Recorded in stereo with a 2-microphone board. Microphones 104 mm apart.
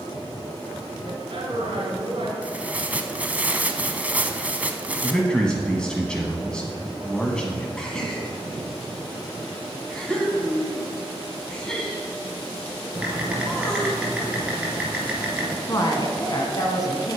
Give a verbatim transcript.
The victories of these two generals largely Why? That was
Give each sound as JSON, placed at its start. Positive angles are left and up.
{"t": 1.1, "sound": "a woman speaking", "side_deg": -50, "distance_m": 2.0}
{"t": 2.4, "sound": "tearing paper", "side_deg": -15, "distance_m": 0.8}
{"t": 5.0, "sound": "a man speaking", "side_deg": 10, "distance_m": 1.1}
{"t": 7.8, "sound": "a gasp", "side_deg": 5, "distance_m": 1.7}
{"t": 12.9, "sound": "typing on a keyboard", "side_deg": -10, "distance_m": 2.0}
{"t": 15.7, "sound": "a woman speaking", "side_deg": 40, "distance_m": 1.4}